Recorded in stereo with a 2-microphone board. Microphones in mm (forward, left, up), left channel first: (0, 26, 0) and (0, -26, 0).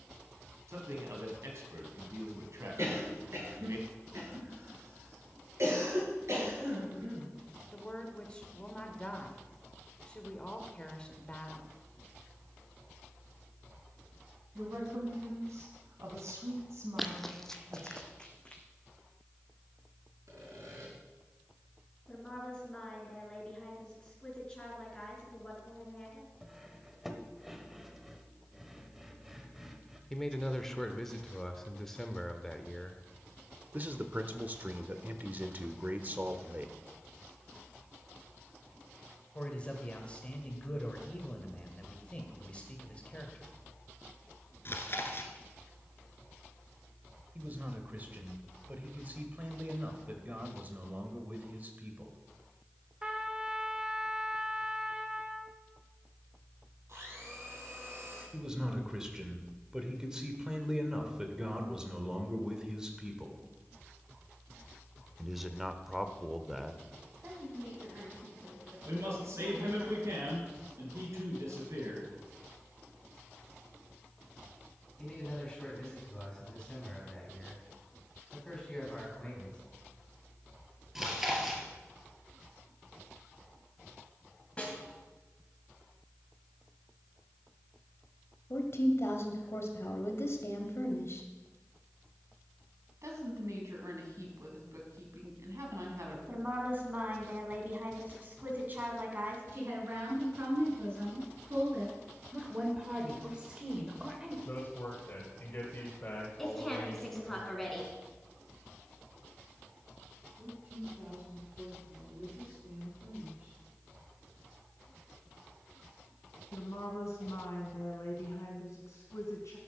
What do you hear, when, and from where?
0.7 s a man speaking: 65° right (ahead or behind), 2.5 m
2.8 s a cough: 60° right (ahead or behind), 6.5 m
7.7 s a woman speaking: 20° left (ahead or behind), 1.3 m
14.6 s a woman speaking: 65° right (ahead or behind), 3.5 m
17.0 s running footsteps: centre (ahead or behind), 0.9 m; by 18.6 s 20° left (ahead or behind), 2 m
20.3 s sawing: 75° right (ahead or behind), 4.5 m
22.1 s a woman speaking: 20° left (ahead or behind), 4 m
26.4 s cutlery clinking: 5° right (ahead or behind), 1.2 m
30.1 s a man speaking: 10° left (ahead or behind), 0.8 m
33.7 s a man speaking: 35° right (ahead or behind), 0.9 m
39.4 s a man speaking: 25° left (ahead or behind), 1.9 m
44.6 s chewing: 50° left (ahead or behind), 1.5 m
47.4 s a man speaking: 35° right (ahead or behind), 1.6 m
53.0 s a trumpet: 15° right (ahead or behind), 1.2 m
56.9 s a blender: 55° right (ahead or behind), 6 m
58.3 s a man speaking: 15° right (ahead or behind), 1.7 m
65.2 s a man speaking: 5° right (ahead or behind), 0.9 m
67.2 s a woman speaking: 45° right (ahead or behind), 2.5 m
68.8 s a man speaking: 65° right (ahead or behind), 6 m
75.0 s a man speaking: 10° left (ahead or behind), 3.5 m
81.0 s chewing: 10° right (ahead or behind), 3 m
84.6 s a snare drum: 25° left (ahead or behind), 3 m
88.5 s a woman speaking: 60° left (ahead or behind), 2.0 m
93.0 s a woman speaking: 70° right (ahead or behind), 3 m
96.3 s a woman speaking: 35° right (ahead or behind), 3 m
99.5 s a woman speaking: 50° right (ahead or behind), 5 m
102.3 s a woman speaking: 20° right (ahead or behind), 1.6 m
104.5 s a man speaking: 35° left (ahead or behind), 2 m
106.4 s a woman speaking: 5° left (ahead or behind), 3.5 m
110.4 s a woman speaking: 35° right (ahead or behind), 4 m
116.5 s a woman speaking: 70° left (ahead or behind), 4.5 m